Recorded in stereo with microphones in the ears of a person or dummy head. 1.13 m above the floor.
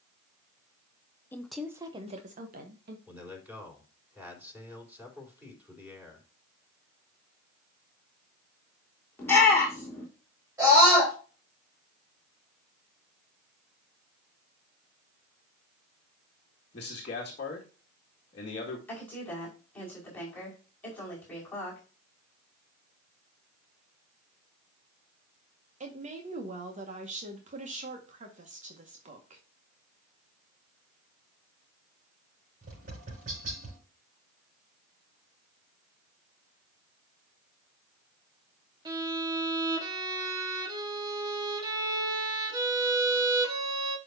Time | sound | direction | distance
1.3 | a woman speaking | 10° left (ahead or behind) | 0.8 m
3.1 | a man speaking | 10° right (ahead or behind) | 3.5 m
9.2 | a shout | 15° left (ahead or behind) | 4 m
10.6 | a scream | 15° right (ahead or behind) | 6 m
16.7 | a man speaking | 35° left (ahead or behind) | 2 m
18.9 | a woman speaking | 10° left (ahead or behind) | 5 m
25.8 | a woman speaking | 40° right (ahead or behind) | 1.7 m
32.6 | tapping | 50° right (ahead or behind) | 4.5 m
38.9 | a violin | 25° right (ahead or behind) | 1.4 m